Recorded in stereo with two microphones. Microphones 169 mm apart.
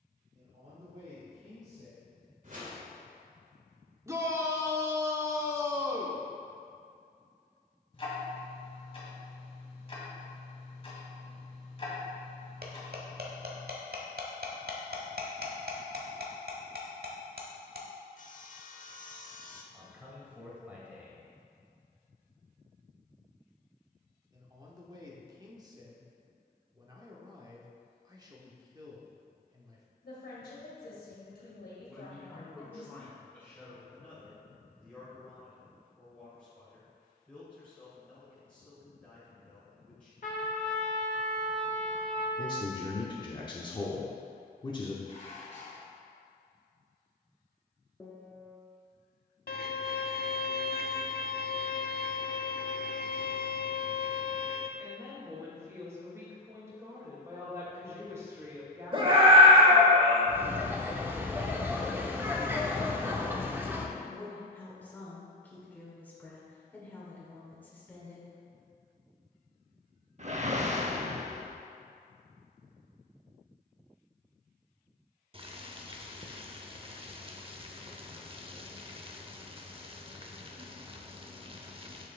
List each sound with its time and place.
0.3 s a man speaking: 40° right (ahead or behind), 1.6 m
2.4 s a whoosh: 50° right (ahead or behind), 1.7 m
4.1 s a shout: 15° right (ahead or behind), 0.7 m
7.9 s ticking: 35° left (ahead or behind), 1.7 m
12.6 s cutlery clinking: 65° right (ahead or behind), 1.0 m
18.2 s sawing: 50° left (ahead or behind), 0.7 m
19.7 s a man speaking: 10° right (ahead or behind), 2 m
24.3 s a man speaking: 25° right (ahead or behind), 0.9 m
30.0 s a woman speaking: 65° left (ahead or behind), 2.0 m
31.9 s a man speaking: 10° left (ahead or behind), 1.8 m
33.9 s a man speaking: 5° left (ahead or behind), 1.9 m
40.2 s a trumpet: 50° left (ahead or behind), 1.2 m
42.4 s a man speaking: 25° left (ahead or behind), 0.8 m
45.0 s dishes clattering: 40° left (ahead or behind), 2.5 m
48.0 s a piano: 15° left (ahead or behind), 1.0 m
49.5 s a violin: 65° left (ahead or behind), 0.5 m
54.8 s a woman speaking: 15° right (ahead or behind), 2 m
58.9 s a scream: 30° right (ahead or behind), 1.4 m
60.3 s laughter: 10° right (ahead or behind), 0.8 m
64.0 s a woman speaking: 10° left (ahead or behind), 1.8 m
70.2 s a whoosh: 45° right (ahead or behind), 0.6 m
75.3 s boiling: 30° right (ahead or behind), 0.6 m